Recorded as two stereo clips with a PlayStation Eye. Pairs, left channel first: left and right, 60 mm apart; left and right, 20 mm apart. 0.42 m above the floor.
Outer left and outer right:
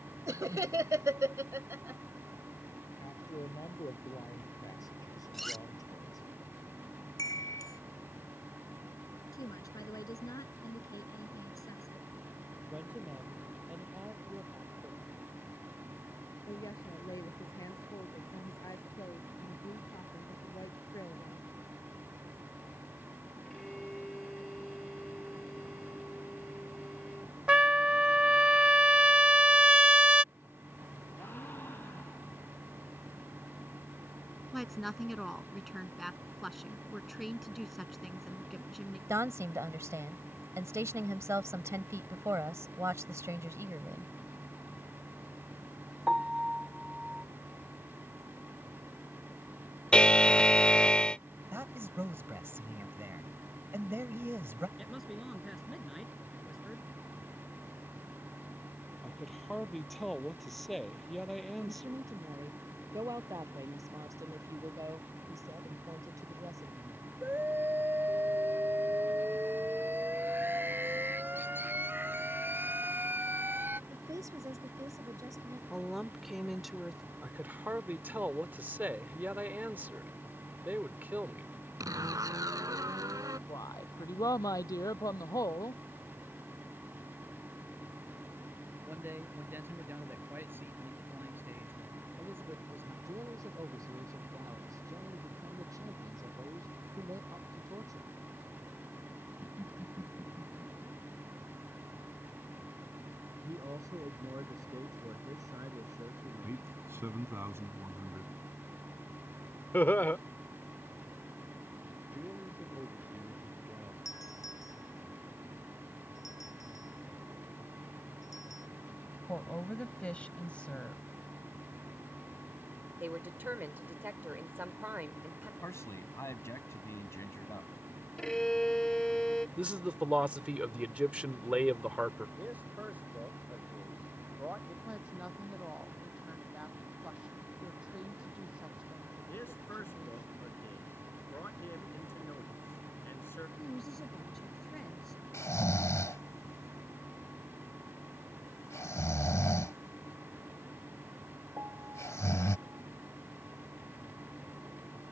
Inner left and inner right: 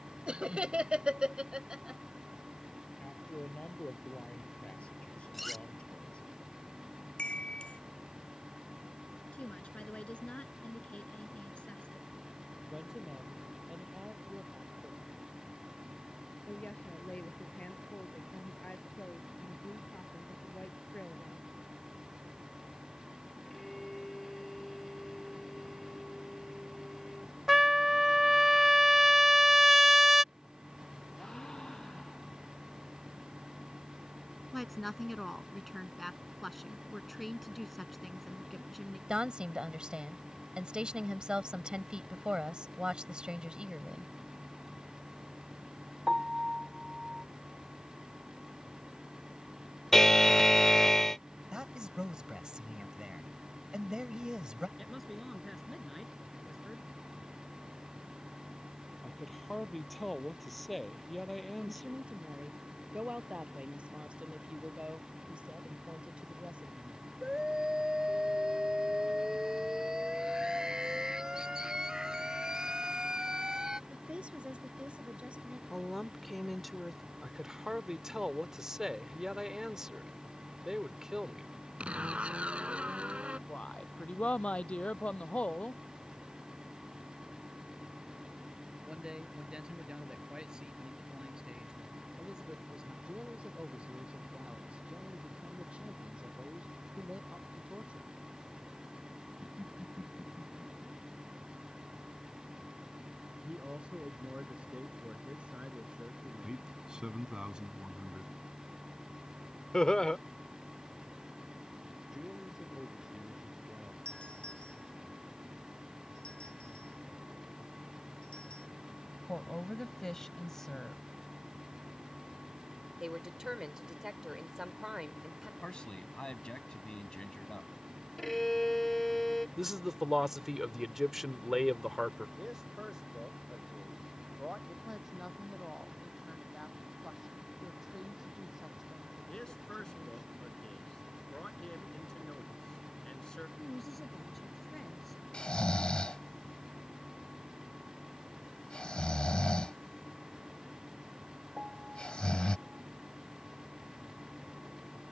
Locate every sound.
0.3 s laughter: 60° right (ahead or behind); by 2.0 s 40° right (ahead or behind)
3.0 s a man speaking: 80° left
5.3 s cutlery clinking: 5° left (ahead or behind)
7.2 s a chime: 80° left
9.3 s a woman speaking: 80° left
12.7 s a woman speaking: 25° right (ahead or behind)
16.5 s a woman speaking: 75° left (ahead or behind)
23.4 s a violin: 5° left (ahead or behind)
27.5 s a trumpet: 20° right (ahead or behind)
31.2 s a gasp: 35° left (ahead or behind)
34.5 s a woman speaking: centre (ahead or behind)
39.1 s a woman speaking: 50° right (ahead or behind)
46.1 s a piano: 5° right (ahead or behind)
49.9 s a buzzer: 20° left (ahead or behind)
51.5 s a man speaking: 40° right (ahead or behind)
54.8 s a man speaking: 5° right (ahead or behind)
59.0 s a man speaking: 5° left (ahead or behind)
61.6 s a woman speaking: 65° right (ahead or behind)
67.2 s a scream: 35° right (ahead or behind)
73.9 s a woman speaking: 65° right (ahead or behind)
75.7 s a woman speaking: centre (ahead or behind)
77.2 s a man speaking: 30° right (ahead or behind)
81.8 s a zipper: 80° right
83.5 s a woman speaking: 80° left
88.8 s a man speaking: 40° right (ahead or behind)
93.0 s a man speaking: 70° right (ahead or behind)
99.4 s laughter: 55° right (ahead or behind)
103.4 s a man speaking: 80° right
106.4 s a man speaking: 45° right (ahead or behind)
109.7 s laughter: 35° left (ahead or behind)
112.1 s a man speaking: 30° right (ahead or behind)
114.0 s a doorbell: 75° left (ahead or behind)
119.3 s a woman speaking: 20° left (ahead or behind)
123.0 s a woman speaking: 35° right (ahead or behind)
125.6 s a man speaking: 50° left (ahead or behind)
128.2 s a violin: 10° left (ahead or behind)
129.6 s a man speaking: 20° right (ahead or behind)
132.4 s a man speaking: 25° right (ahead or behind)
134.8 s a woman speaking: 20° right (ahead or behind)
139.3 s a man speaking: 40° left (ahead or behind)
143.6 s a woman speaking: 5° left (ahead or behind)
145.3 s snoring: 50° left (ahead or behind)
151.6 s a piano: 55° right (ahead or behind)